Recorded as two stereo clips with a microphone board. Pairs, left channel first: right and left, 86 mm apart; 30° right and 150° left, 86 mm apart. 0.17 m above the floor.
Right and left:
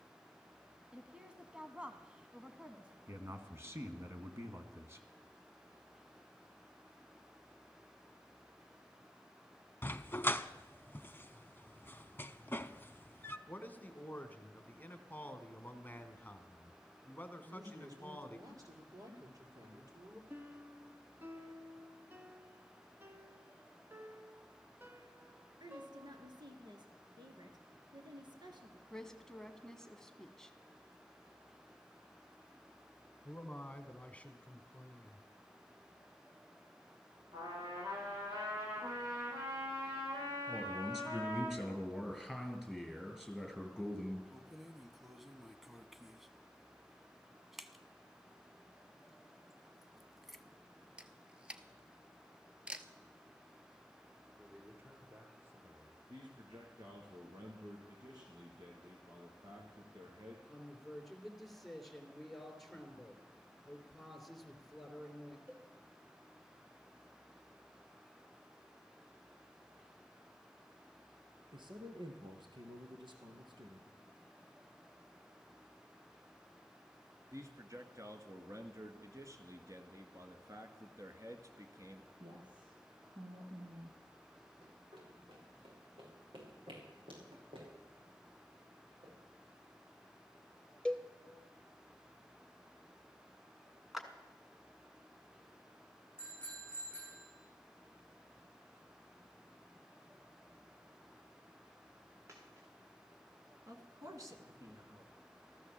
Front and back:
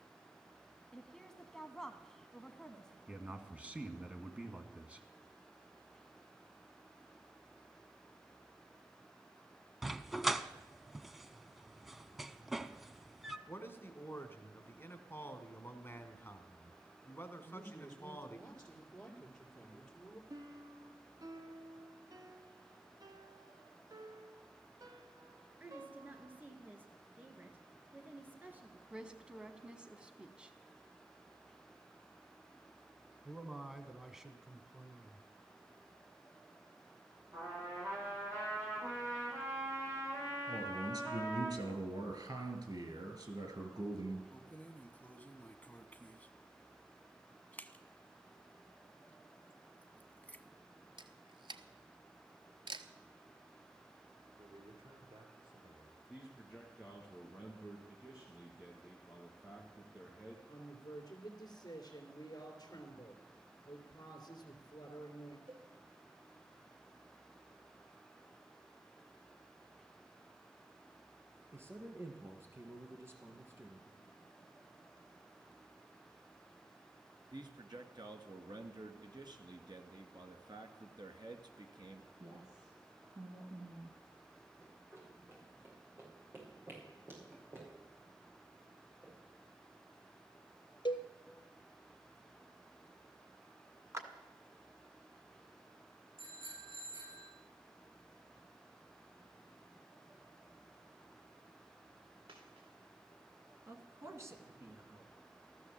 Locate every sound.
0.9 s a woman speaking: 45° left, 1.0 m
3.1 s a man speaking: 90° left, 1.7 m
9.8 s a dog barking: 125° right, 0.6 m
13.5 s a man speaking: 55° right, 1.2 m
17.4 s a man speaking: 55° left, 4.5 m
20.3 s a piano: 145° left, 1.1 m
25.6 s a woman speaking: 85° left, 2.5 m
28.9 s a woman speaking: 160° right, 1.1 m
33.2 s a man speaking: 135° right, 1.3 m
37.3 s a trumpet: 95° left, 8.5 m
40.5 s a man speaking: 175° left, 3 m
44.3 s keys jangling: 5° left, 0.8 m
51.0 s a camera shutter: 165° left, 0.9 m
54.4 s a man speaking: 155° left, 3 m
56.1 s a man speaking: 75° left, 3 m
60.5 s a woman speaking: straight ahead, 3 m
65.5 s a cowbell: 160° left, 4 m
71.5 s a man speaking: 90° left, 2.5 m
77.3 s a man speaking: 130° left, 2.0 m
82.2 s a woman speaking: 110° left, 4.5 m
84.6 s running footsteps: 90° left, 6 m; by 89.1 s 85° left, 9 m
90.8 s a cowbell: 10° right, 1.3 m
93.9 s a clap: 175° left, 1.5 m
96.2 s a bicycle bell: 165° left, 7 m
102.3 s a dropped coin: 145° left, 5 m
103.7 s a man speaking: 110° left, 2 m